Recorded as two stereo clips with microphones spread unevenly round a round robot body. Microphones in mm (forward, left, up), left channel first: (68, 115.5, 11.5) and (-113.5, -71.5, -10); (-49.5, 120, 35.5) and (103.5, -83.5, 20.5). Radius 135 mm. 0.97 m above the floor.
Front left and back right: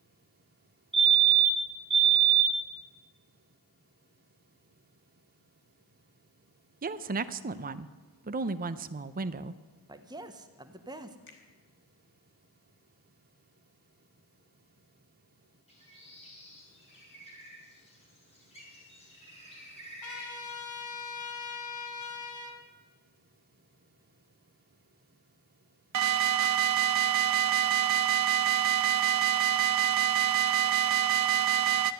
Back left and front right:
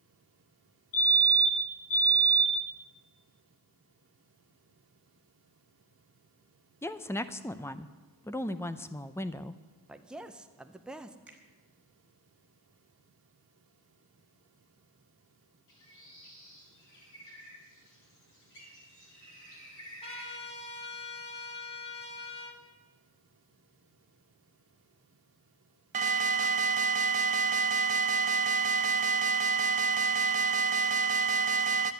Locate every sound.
0.9 s a fire alarm: 160° left, 3.5 m
6.8 s a woman speaking: 155° right, 0.5 m
9.9 s a woman speaking: 125° right, 0.8 m
11.3 s a finger snap: 30° left, 3 m
15.7 s a bird: 110° left, 7.5 m
20.0 s a trumpet: 60° left, 3 m
25.9 s an alarm: 115° right, 0.7 m